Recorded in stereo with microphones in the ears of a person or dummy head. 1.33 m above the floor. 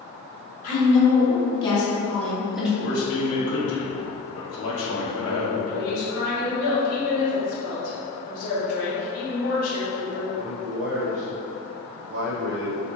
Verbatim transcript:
I know, gasped Polly, and Worst thing they could do. A collection like that. No use crying over milk, even if it's spilt. Observe, Drake, even more cheerfully. Well, the water is vibrating.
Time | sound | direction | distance
0.6 | a woman speaking | 45° left (ahead or behind) | 1.3 m
2.8 | a man speaking | 70° left (ahead or behind) | 0.8 m
5.7 | a woman speaking | 50° left (ahead or behind) | 1.1 m
10.3 | a man speaking | 65° right (ahead or behind) | 0.6 m